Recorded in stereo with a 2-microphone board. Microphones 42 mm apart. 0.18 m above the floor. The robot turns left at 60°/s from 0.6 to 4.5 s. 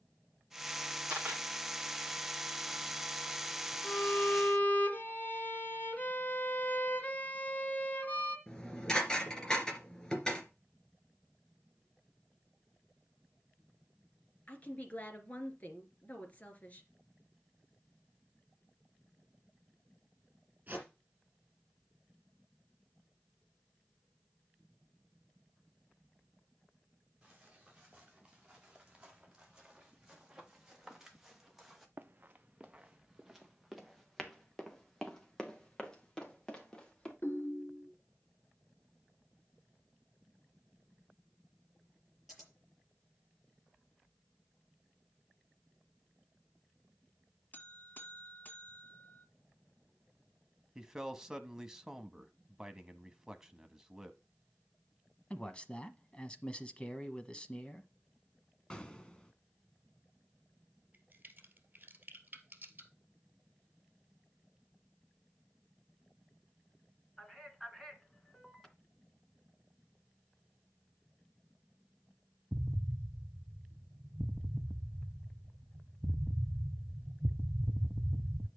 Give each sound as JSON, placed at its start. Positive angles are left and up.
{"t": 1.1, "sound": "a camera shutter", "side_deg": -25, "distance_m": 3.5}
{"t": 3.8, "sound": "a violin", "azimuth_deg": 100, "distance_m": 2.0}
{"t": 8.5, "sound": "dishes clattering", "side_deg": 15, "distance_m": 2.5}
{"t": 14.5, "sound": "a woman speaking", "side_deg": 35, "distance_m": 2.5}
{"t": 20.7, "sound": "a whoosh", "side_deg": -35, "distance_m": 5.0}
{"t": 27.2, "sound": "footsteps", "side_deg": -20, "distance_m": 5.5}
{"t": 32.0, "sound": "running footsteps", "side_deg": -50, "distance_m": 1.0}
{"t": 37.2, "sound": "a ringtone", "side_deg": 60, "distance_m": 1.3}
{"t": 42.3, "sound": "scissors", "side_deg": -10, "distance_m": 5.0}
{"t": 47.5, "sound": "a buzzer", "side_deg": 40, "distance_m": 1.6}
{"t": 50.8, "sound": "a man speaking", "side_deg": -10, "distance_m": 1.0}
{"t": 55.3, "sound": "a man speaking", "side_deg": 25, "distance_m": 1.1}
{"t": 58.7, "sound": "an explosion", "side_deg": 20, "distance_m": 1.5}
{"t": 60.9, "sound": "a crack", "side_deg": -40, "distance_m": 1.9}
{"t": 67.2, "sound": "a man speaking", "side_deg": 10, "distance_m": 2.5}
{"t": 72.5, "sound": "an explosion", "side_deg": -30, "distance_m": 0.7}